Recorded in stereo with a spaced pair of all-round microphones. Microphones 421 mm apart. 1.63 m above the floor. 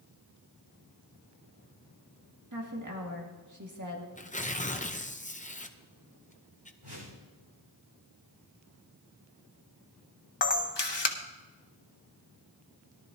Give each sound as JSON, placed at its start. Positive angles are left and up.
{"t": 2.5, "sound": "a woman speaking", "side_deg": -45, "distance_m": 1.8}
{"t": 4.2, "sound": "tearing paper", "side_deg": 20, "distance_m": 0.7}
{"t": 6.8, "sound": "a whoosh", "side_deg": -65, "distance_m": 6.0}
{"t": 10.4, "sound": "a camera shutter", "side_deg": 80, "distance_m": 1.1}